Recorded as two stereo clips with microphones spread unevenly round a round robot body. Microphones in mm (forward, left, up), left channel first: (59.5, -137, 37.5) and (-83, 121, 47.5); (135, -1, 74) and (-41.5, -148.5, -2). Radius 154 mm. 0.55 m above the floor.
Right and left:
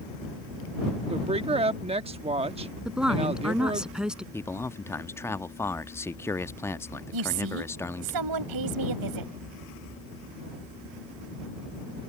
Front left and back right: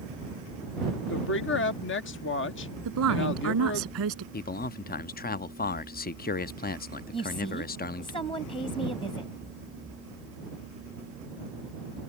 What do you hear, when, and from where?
1.1 s a woman speaking: 60° left
2.9 s a woman speaking: 155° right
4.3 s a man speaking: straight ahead
7.1 s a woman speaking: 115° left